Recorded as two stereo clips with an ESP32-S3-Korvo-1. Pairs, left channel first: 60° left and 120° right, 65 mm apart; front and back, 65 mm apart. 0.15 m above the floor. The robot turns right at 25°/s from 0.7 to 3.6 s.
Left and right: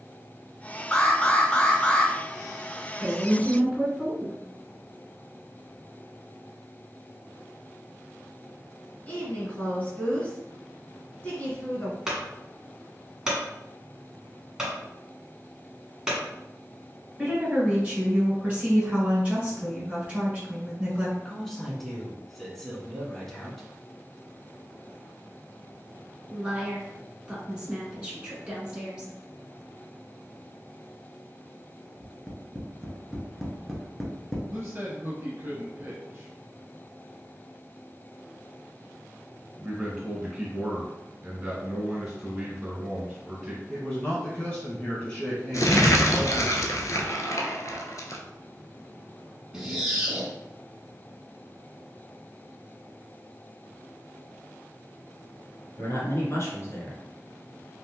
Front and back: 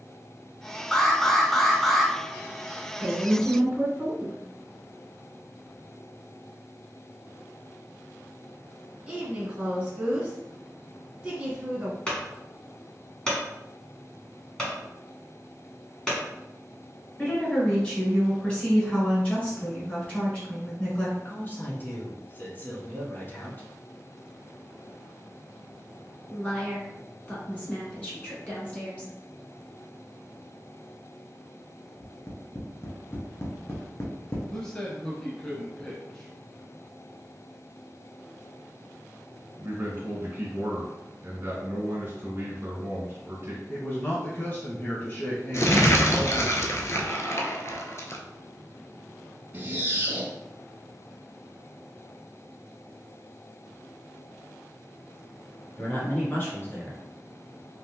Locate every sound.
0.9 s an alarm: 65° left, 0.7 m; by 2.1 s 95° left, 0.7 m
3.0 s a woman speaking: 125° left, 1.8 m; by 4.3 s 140° left, 1.8 m
9.1 s a woman speaking: 115° left, 1.6 m
12.1 s a clunk: 65° right, 1.3 m
17.2 s a woman speaking: 65° right, 1.9 m
21.2 s a man speaking: 25° right, 1.2 m
26.3 s a woman speaking: 55° right, 1.6 m
32.0 s tapping: 30° right, 1.1 m
34.5 s a man speaking: 75° right, 1.9 m
39.6 s a man speaking: 160° left, 1.8 m
43.7 s a man speaking: 10° left, 1.1 m
45.5 s crumpling: 35° left, 0.5 m
49.5 s a squeak: 170° left, 0.9 m
55.8 s a man speaking: 45° left, 1.9 m